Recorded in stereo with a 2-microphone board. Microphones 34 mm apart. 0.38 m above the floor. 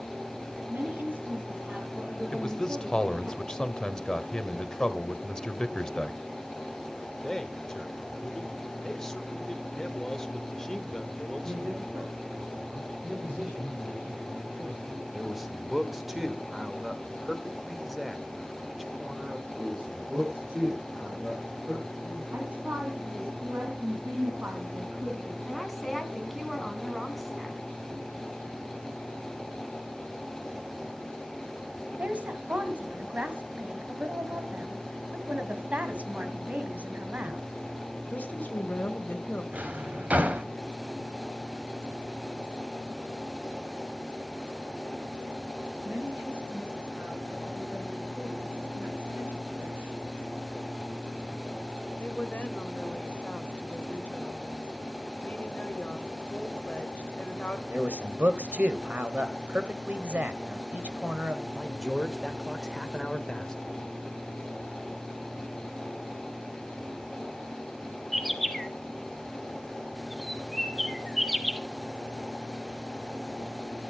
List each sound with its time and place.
0.7 s a woman speaking: 80° right, 8 m
2.3 s a man speaking: 20° left (ahead or behind), 1.4 m
7.2 s a man speaking: 15° left (ahead or behind), 1.3 m
11.4 s a man speaking: 40° right (ahead or behind), 5.5 m
15.1 s a man speaking: 5° right (ahead or behind), 1.4 m
19.5 s a man speaking: 25° right (ahead or behind), 6 m
22.3 s a woman speaking: 70° right (ahead or behind), 3 m
25.4 s a woman speaking: centre (ahead or behind), 3.5 m
32.0 s a woman speaking: 50° right (ahead or behind), 2 m
38.1 s a woman speaking: 50° left (ahead or behind), 2 m
39.5 s a drawer: 50° right (ahead or behind), 1.1 m
45.8 s a woman speaking: 65° right (ahead or behind), 5 m
52.0 s a woman speaking: 50° left (ahead or behind), 1.3 m
57.7 s a man speaking: 50° right (ahead or behind), 1.3 m
61.5 s a man speaking: 15° left (ahead or behind), 1.1 m
68.1 s a bird: centre (ahead or behind), 3 m